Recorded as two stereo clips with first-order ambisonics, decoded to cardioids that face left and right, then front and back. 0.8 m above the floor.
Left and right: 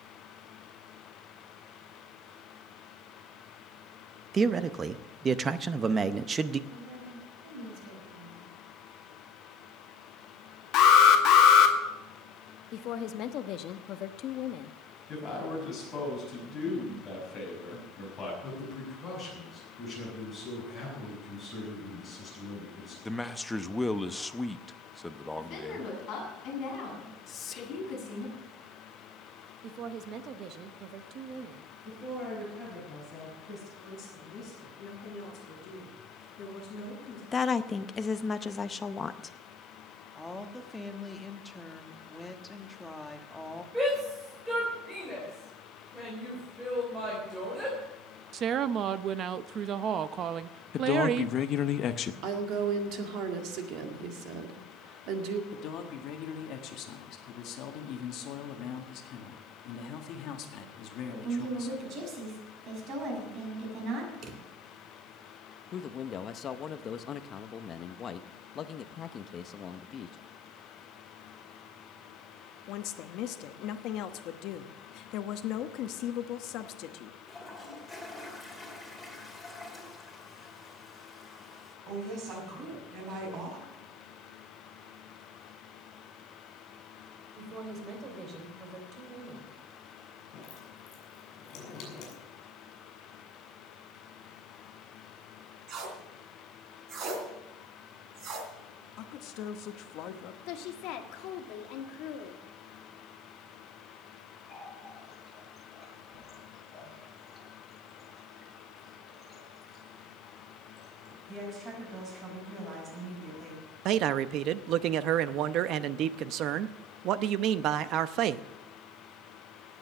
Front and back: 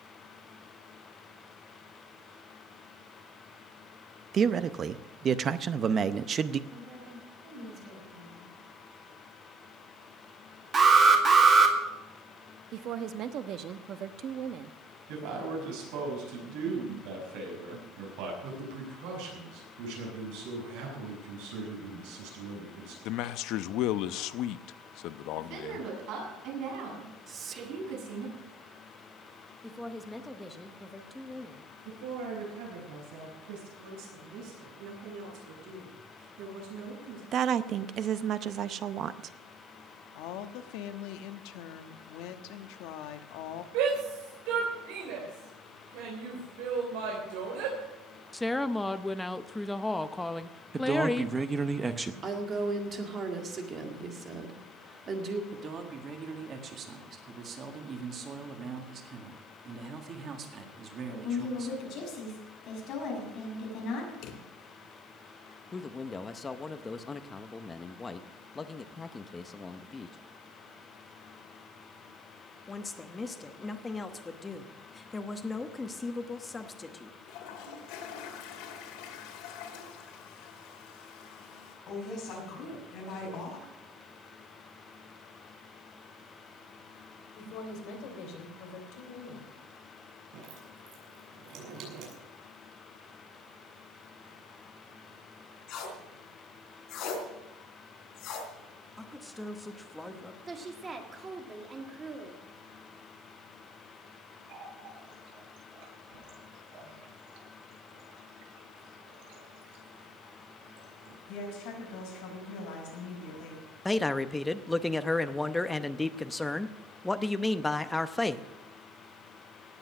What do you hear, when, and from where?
4.3 s a man speaking: 140° right, 0.5 m
6.7 s a woman speaking: 115° right, 4.5 m
10.7 s an alarm: 120° left, 2 m
12.7 s a woman speaking: 130° left, 0.8 m
15.1 s a man speaking: 165° left, 6 m
18.4 s a man speaking: 170° left, 7.5 m
23.1 s a man speaking: 5° left, 0.5 m
25.4 s a woman speaking: 150° left, 7 m
27.3 s whispering: 125° left, 0.8 m
29.6 s a woman speaking: 75° right, 1.0 m
31.9 s a woman speaking: 165° left, 9 m
33.8 s a woman speaking: 160° left, 9 m
37.3 s a woman speaking: 155° left, 0.6 m
40.1 s a woman speaking: 5° left, 1.0 m
43.7 s a shout: 175° right, 3.5 m
48.3 s a woman speaking: 75° right, 0.5 m
50.7 s a man speaking: 110° left, 0.7 m
52.2 s a woman speaking: 115° right, 1.9 m
55.5 s a man speaking: 125° left, 1.8 m
61.1 s a woman speaking: 50° right, 5.5 m
64.2 s a drawer: 40° right, 1.9 m
65.7 s a man speaking: 60° left, 0.6 m
72.7 s a woman speaking: 70° left, 1.0 m
77.3 s a toilet flushing: straight ahead, 2.5 m
81.9 s a woman speaking: 45° right, 5 m
87.4 s a woman speaking: 35° right, 3.5 m
90.3 s dripping: 135° left, 7.5 m
95.7 s tape being pulled: 45° right, 3 m
99.0 s a man speaking: 80° left, 1.1 m
100.5 s a woman speaking: 105° left, 1.8 m
104.5 s a running tap: 170° right, 7.5 m
111.3 s a woman speaking: 30° right, 5.5 m
113.8 s a man speaking: 75° right, 0.6 m